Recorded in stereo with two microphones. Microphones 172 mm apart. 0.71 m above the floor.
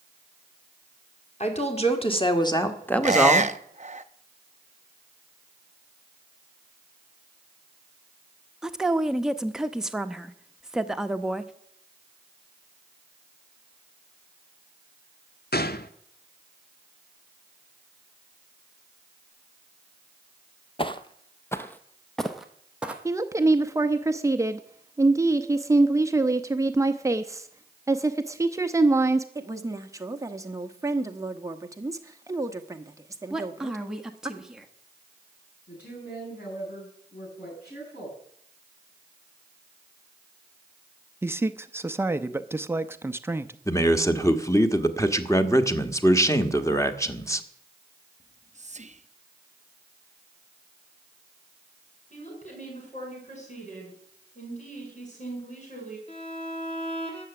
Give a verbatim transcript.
I told Joe to say I was out, that was all. Let's go in and get some cookies from her, said the other boy. He looked at me before he proceeded. Indeed, he seemed leisurely to read my face, as if its features and lines... It was natural that as an old friend of Lord Warburton's, an older friend that is, than Gilbert... What are we up to here? The two men, however, were quite cheerful. He seeks society, but dislikes constraint. The mayor said hopefully that the Petrograd regiments were ashamed of their actions. See. He looked at me before he proceeded. Indeed, he seemed leisurely...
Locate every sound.
1.4 s a woman speaking: 40° left (ahead or behind), 2.5 m; by 3.5 s 20° right (ahead or behind), 1.1 m
3.0 s a squeak: 45° right (ahead or behind), 0.6 m
8.6 s a woman speaking: 5° right (ahead or behind), 0.8 m
15.5 s a gunshot: 65° left (ahead or behind), 0.8 m
20.8 s footsteps: 30° left (ahead or behind), 0.8 m; by 22.9 s 5° right (ahead or behind), 1.4 m
23.1 s a woman speaking: 15° right (ahead or behind), 0.6 m
29.4 s a woman speaking: 20° right (ahead or behind), 1.1 m
33.3 s a woman speaking: 5° right (ahead or behind), 1.3 m
35.7 s a woman speaking: 60° left (ahead or behind), 8.5 m
41.2 s a man speaking: 15° right (ahead or behind), 0.6 m
43.6 s a man speaking: 20° left (ahead or behind), 1.2 m
48.2 s whispering: 40° right (ahead or behind), 0.9 m
52.1 s a woman speaking: 45° left (ahead or behind), 6 m
56.1 s a violin: 35° left (ahead or behind), 1.9 m